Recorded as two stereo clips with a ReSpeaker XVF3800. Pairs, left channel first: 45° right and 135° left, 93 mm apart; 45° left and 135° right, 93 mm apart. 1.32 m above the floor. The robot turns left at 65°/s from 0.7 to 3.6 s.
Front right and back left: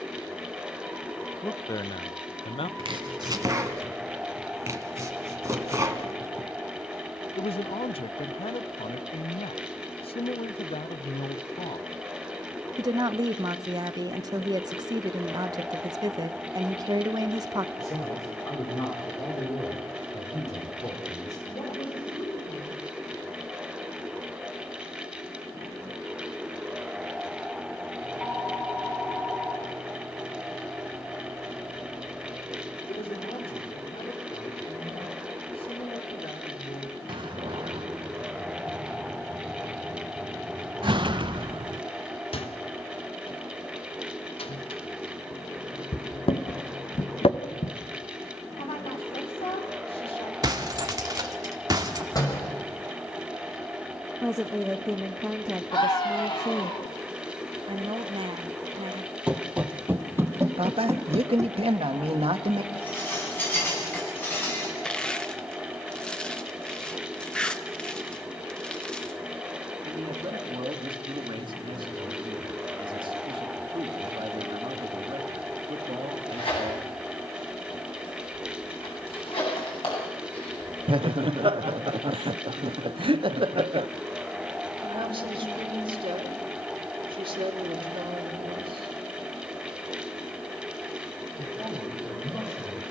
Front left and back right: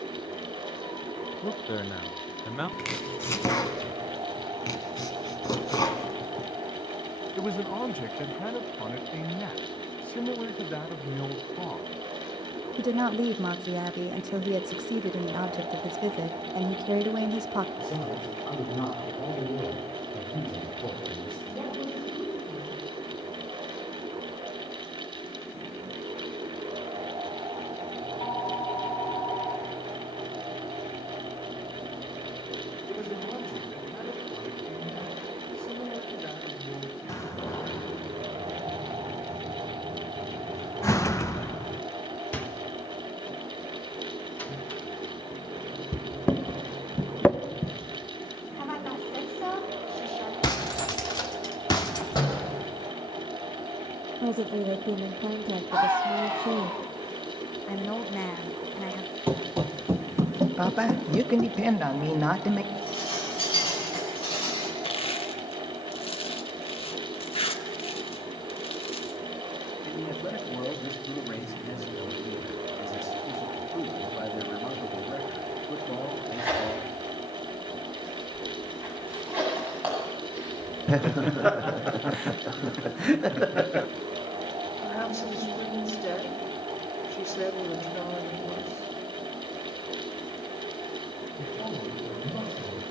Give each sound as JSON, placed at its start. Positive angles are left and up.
{"t": 1.4, "sound": "a man speaking", "azimuth_deg": 25, "distance_m": 0.6}
{"t": 2.8, "sound": "chopping", "azimuth_deg": 135, "distance_m": 2.0}
{"t": 7.3, "sound": "a man speaking", "azimuth_deg": -30, "distance_m": 0.5}
{"t": 12.8, "sound": "a woman speaking", "azimuth_deg": 180, "distance_m": 0.9}
{"t": 17.8, "sound": "a man speaking", "azimuth_deg": 5, "distance_m": 4.0}
{"t": 21.5, "sound": "a woman speaking", "azimuth_deg": -65, "distance_m": 8.5}
{"t": 28.0, "sound": "a phone ringing", "azimuth_deg": 40, "distance_m": 7.5}
{"t": 32.9, "sound": "a man speaking", "azimuth_deg": -35, "distance_m": 4.5}
{"t": 37.1, "sound": "a door slam", "azimuth_deg": 100, "distance_m": 0.8}
{"t": 42.3, "sound": "a microwave", "azimuth_deg": -30, "distance_m": 1.3}
{"t": 48.6, "sound": "a woman speaking", "azimuth_deg": -35, "distance_m": 4.0}
{"t": 50.4, "sound": "breaking glass", "azimuth_deg": 85, "distance_m": 2.0}
{"t": 52.1, "sound": "a door slam", "azimuth_deg": 5, "distance_m": 6.0}
{"t": 54.2, "sound": "a woman speaking", "azimuth_deg": -145, "distance_m": 0.8}
{"t": 55.7, "sound": "a scream", "azimuth_deg": -80, "distance_m": 4.0}
{"t": 57.7, "sound": "a woman speaking", "azimuth_deg": 110, "distance_m": 1.0}
{"t": 59.3, "sound": "running footsteps", "azimuth_deg": -165, "distance_m": 1.4}
{"t": 60.6, "sound": "a man speaking", "azimuth_deg": 145, "distance_m": 1.4}
{"t": 62.7, "sound": "dishes clattering", "azimuth_deg": 25, "distance_m": 9.0}
{"t": 64.8, "sound": "crushing", "azimuth_deg": 35, "distance_m": 1.2}
{"t": 69.8, "sound": "a man speaking", "azimuth_deg": 100, "distance_m": 2.5}
{"t": 76.0, "sound": "tearing paper", "azimuth_deg": -65, "distance_m": 10.0}
{"t": 80.9, "sound": "laughter", "azimuth_deg": 145, "distance_m": 0.5}
{"t": 84.8, "sound": "a woman speaking", "azimuth_deg": 105, "distance_m": 3.0}
{"t": 91.4, "sound": "a man speaking", "azimuth_deg": 10, "distance_m": 7.0}